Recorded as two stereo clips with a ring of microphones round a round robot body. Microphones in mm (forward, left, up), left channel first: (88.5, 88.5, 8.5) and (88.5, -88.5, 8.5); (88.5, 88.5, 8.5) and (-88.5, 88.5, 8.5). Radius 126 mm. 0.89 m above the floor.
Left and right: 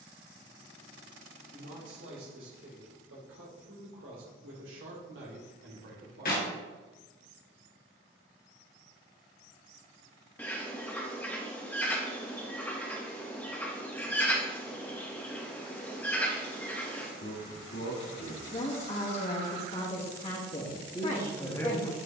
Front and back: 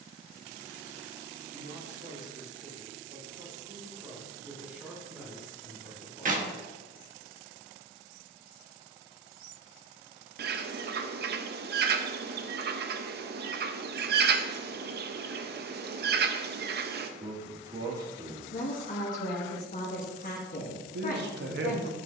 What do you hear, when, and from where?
1.5 s a man speaking: 135° right, 3 m; by 6.5 s 65° right, 2.0 m
6.2 s a clap: 140° left, 1.4 m
10.4 s a bird: 170° left, 0.6 m
17.2 s a man speaking: 115° left, 2.5 m
18.5 s a woman speaking: 35° left, 1.3 m
20.9 s a man speaking: 165° left, 1.3 m